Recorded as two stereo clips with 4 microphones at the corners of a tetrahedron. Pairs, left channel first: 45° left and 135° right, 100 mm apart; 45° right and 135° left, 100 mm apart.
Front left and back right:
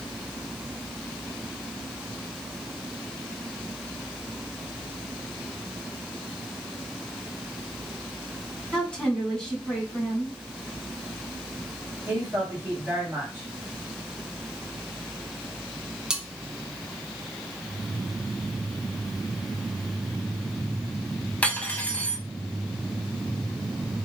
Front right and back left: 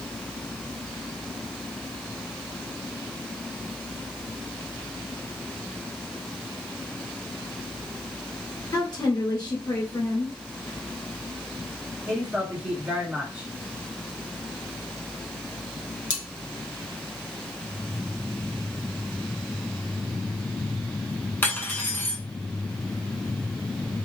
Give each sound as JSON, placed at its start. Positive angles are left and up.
{"t": 8.7, "sound": "a woman speaking", "azimuth_deg": -35, "distance_m": 1.4}
{"t": 12.1, "sound": "a woman speaking", "azimuth_deg": -170, "distance_m": 1.3}
{"t": 16.1, "sound": "cutlery clinking", "azimuth_deg": -55, "distance_m": 0.9}
{"t": 21.4, "sound": "cutlery clinking", "azimuth_deg": -10, "distance_m": 0.7}